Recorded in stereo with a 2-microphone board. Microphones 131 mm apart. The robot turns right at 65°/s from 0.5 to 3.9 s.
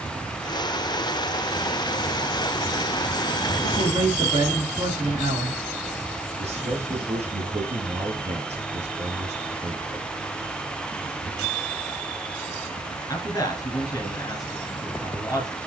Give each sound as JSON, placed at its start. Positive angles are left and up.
{"t": 3.6, "sound": "a man speaking", "side_deg": -25, "distance_m": 2.5}
{"t": 6.4, "sound": "a man speaking", "side_deg": -55, "distance_m": 2.5}
{"t": 13.1, "sound": "a man speaking", "side_deg": 25, "distance_m": 1.8}